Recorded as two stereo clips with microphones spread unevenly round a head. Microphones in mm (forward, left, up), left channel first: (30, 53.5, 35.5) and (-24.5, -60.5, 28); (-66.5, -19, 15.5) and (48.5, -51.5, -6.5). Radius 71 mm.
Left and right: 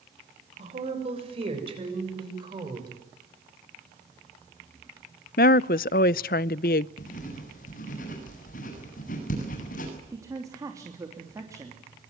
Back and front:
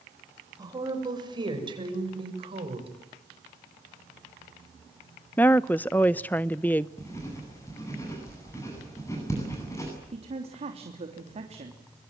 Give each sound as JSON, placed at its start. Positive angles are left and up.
{"t": 0.6, "sound": "a woman speaking", "azimuth_deg": -75, "distance_m": 6.5}
{"t": 5.4, "sound": "a woman speaking", "azimuth_deg": 85, "distance_m": 0.5}
{"t": 7.0, "sound": "writing", "azimuth_deg": 90, "distance_m": 9.0}
{"t": 10.1, "sound": "a woman speaking", "azimuth_deg": -50, "distance_m": 3.0}